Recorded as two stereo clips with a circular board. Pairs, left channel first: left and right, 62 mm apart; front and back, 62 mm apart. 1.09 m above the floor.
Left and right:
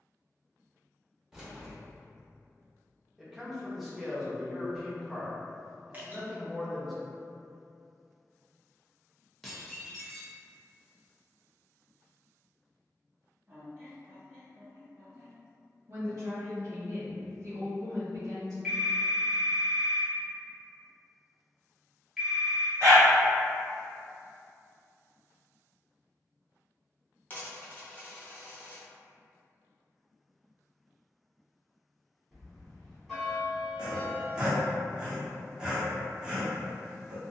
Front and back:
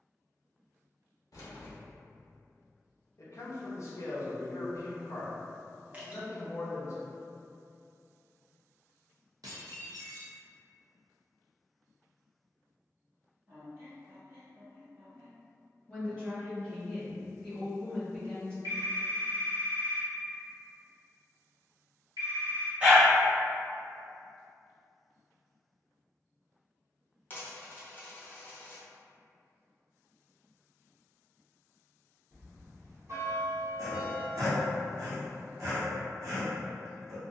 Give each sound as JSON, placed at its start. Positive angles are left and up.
{"t": 1.3, "sound": "keys jangling", "azimuth_deg": -10, "distance_m": 0.9}
{"t": 3.2, "sound": "a man speaking", "azimuth_deg": -5, "distance_m": 0.8}
{"t": 5.9, "sound": "dripping", "azimuth_deg": -135, "distance_m": 0.8}
{"t": 9.4, "sound": "dishes clattering", "azimuth_deg": 180, "distance_m": 0.7}
{"t": 13.5, "sound": "a squeak", "azimuth_deg": -140, "distance_m": 1.4}
{"t": 15.9, "sound": "a woman speaking", "azimuth_deg": -75, "distance_m": 1.1}
{"t": 18.6, "sound": "a phone ringing", "azimuth_deg": 180, "distance_m": 1.0}
{"t": 22.8, "sound": "a dog barking", "azimuth_deg": -110, "distance_m": 1.6}
{"t": 27.3, "sound": "a dropped coin", "azimuth_deg": 40, "distance_m": 0.8}
{"t": 32.3, "sound": "a bell", "azimuth_deg": 180, "distance_m": 1.4}
{"t": 33.8, "sound": "sawing", "azimuth_deg": -165, "distance_m": 0.8}